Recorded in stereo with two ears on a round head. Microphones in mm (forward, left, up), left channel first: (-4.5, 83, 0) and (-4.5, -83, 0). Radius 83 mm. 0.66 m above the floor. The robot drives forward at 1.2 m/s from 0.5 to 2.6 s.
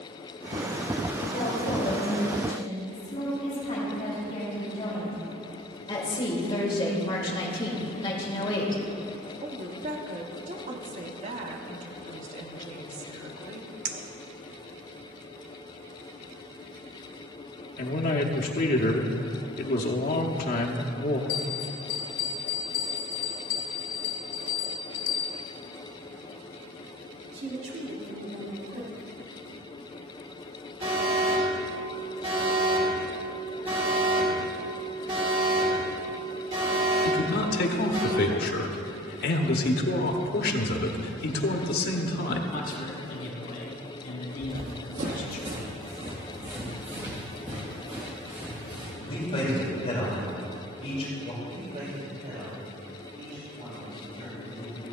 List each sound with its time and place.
1.3 s a woman speaking: 45° left (ahead or behind), 3 m; by 5.2 s 30° left (ahead or behind), 4 m
5.9 s a woman speaking: 25° left (ahead or behind), 2.5 m
9.4 s a woman speaking: 40° right (ahead or behind), 1.1 m
13.8 s a clink: 45° right (ahead or behind), 0.9 m
17.8 s a man speaking: 45° left (ahead or behind), 1.1 m
21.3 s a bell: 75° left (ahead or behind), 3 m
27.3 s a woman speaking: 55° right (ahead or behind), 1.5 m
30.8 s an alarm: 30° right (ahead or behind), 3 m
37.0 s a man speaking: 55° left (ahead or behind), 1.2 m
42.5 s a man speaking: 45° left (ahead or behind), 1.4 m
44.4 s running footsteps: 55° right (ahead or behind), 1.1 m; by 48.9 s 30° right (ahead or behind), 5 m
49.0 s a man speaking: 30° left (ahead or behind), 2.5 m
51.4 s a man speaking: 45° right (ahead or behind), 3 m